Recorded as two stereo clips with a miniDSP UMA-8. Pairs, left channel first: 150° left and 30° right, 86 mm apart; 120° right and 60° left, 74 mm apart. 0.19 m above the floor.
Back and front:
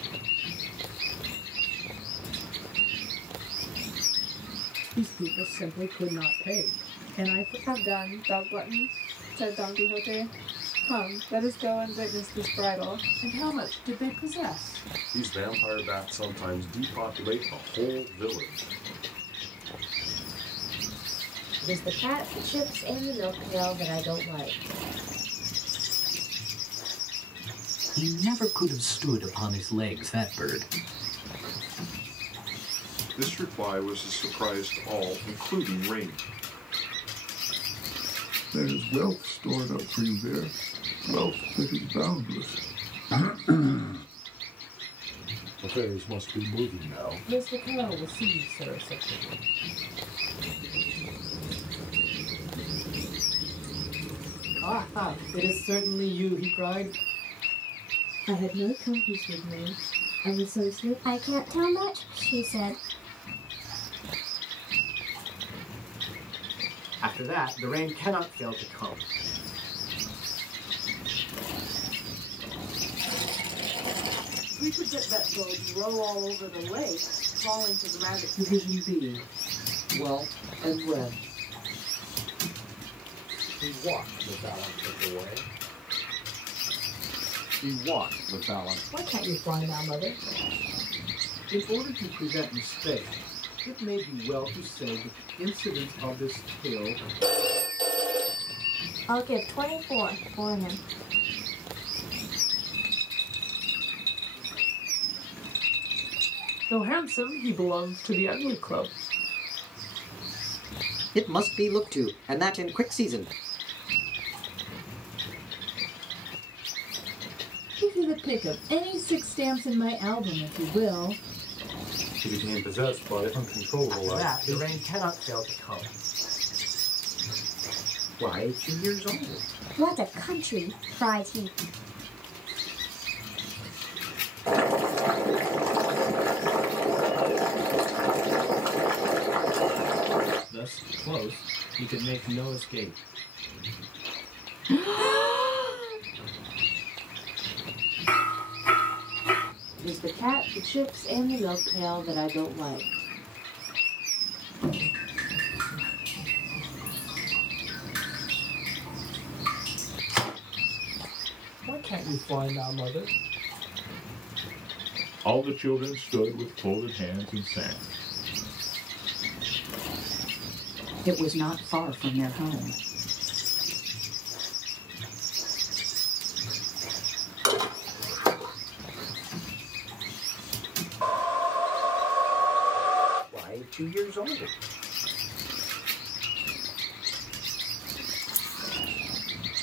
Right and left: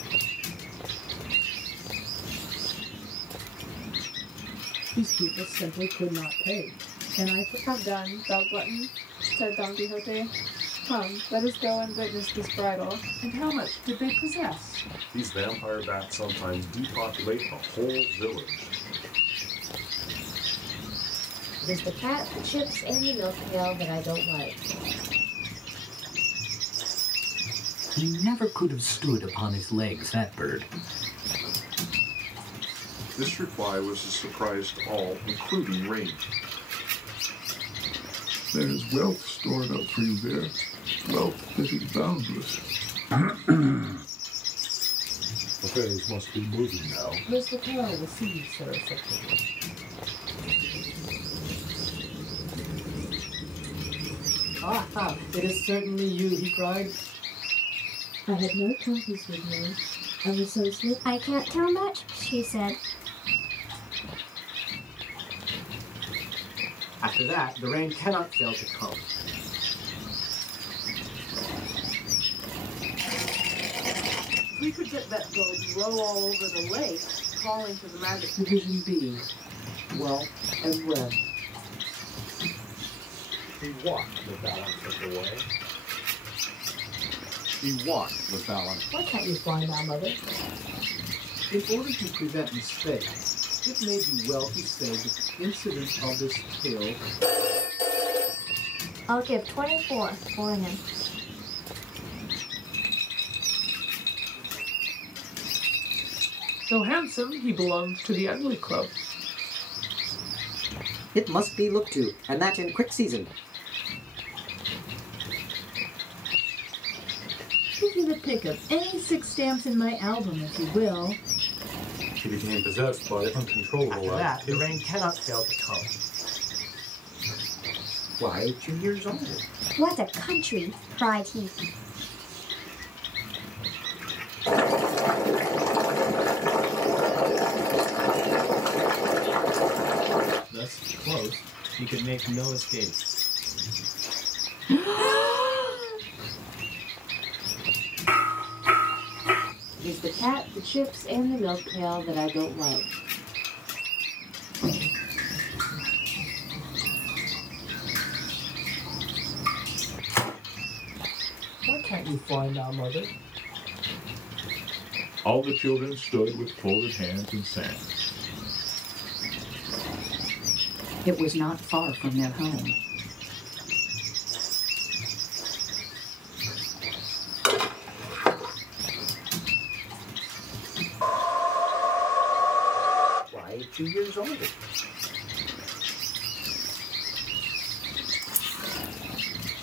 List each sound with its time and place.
5.0 s a woman speaking: 95° right, 3 m
7.7 s a woman speaking: 85° right, 2.5 m
13.2 s a woman speaking: 105° left, 2 m
15.1 s a man speaking: 80° right, 2 m
21.6 s a woman speaking: 85° right, 2.5 m
28.0 s a man speaking: 100° right, 1.2 m
33.2 s a man speaking: 75° left, 1.6 m
38.5 s a man speaking: 45° right, 1.0 m
43.1 s throat clearing: 120° left, 0.7 m
45.6 s a man speaking: 60° right, 2 m
47.3 s a woman speaking: 110° right, 1.5 m
50.3 s a crack: 85° right, 2 m
54.6 s a man speaking: 100° left, 1.8 m
58.3 s a woman speaking: 100° right, 3 m
61.0 s a woman speaking: 45° right, 2 m
67.0 s a man speaking: 95° right, 1.6 m
73.0 s tearing paper: 40° right, 1.7 m
74.5 s a woman speaking: 55° right, 2 m
78.4 s a woman speaking: straight ahead, 1.1 m
83.6 s a man speaking: 70° right, 2.5 m
87.6 s a man speaking: 35° right, 1.2 m
88.9 s a man speaking: 80° right, 3.5 m
91.5 s a man speaking: 90° right, 1.9 m
97.2 s a phone ringing: 65° right, 3 m
99.1 s a woman speaking: 120° left, 1.5 m
102.5 s a rattle: 75° right, 1.1 m
106.7 s a woman speaking: 115° left, 1.4 m
111.2 s a man speaking: 50° left, 1.2 m
117.8 s a woman speaking: 55° right, 2.5 m
122.2 s a man speaking: 95° left, 1.7 m
123.9 s a man speaking: 150° left, 1.0 m
128.2 s a man speaking: 70° left, 1.9 m
129.8 s a woman speaking: 50° right, 1.2 m
134.5 s boiling: 80° right, 1.8 m
140.5 s a man speaking: 90° left, 2 m
144.7 s a gasp: 150° right, 1.4 m
148.1 s hammering: 100° left, 0.8 m
149.8 s a woman speaking: 60° right, 1.8 m
154.6 s dripping: 45° left, 2 m
160.1 s a gunshot: 105° right, 1.1 m
161.7 s a man speaking: 70° right, 4 m
165.2 s a man speaking: 70° right, 1.0 m
171.1 s a woman speaking: 80° right, 1.0 m
177.4 s dishes clattering: 15° right, 1.2 m
181.0 s a whoosh: 80° right, 2.5 m
183.3 s a man speaking: 85° right, 3 m
188.2 s a camera shutter: 100° left, 1.2 m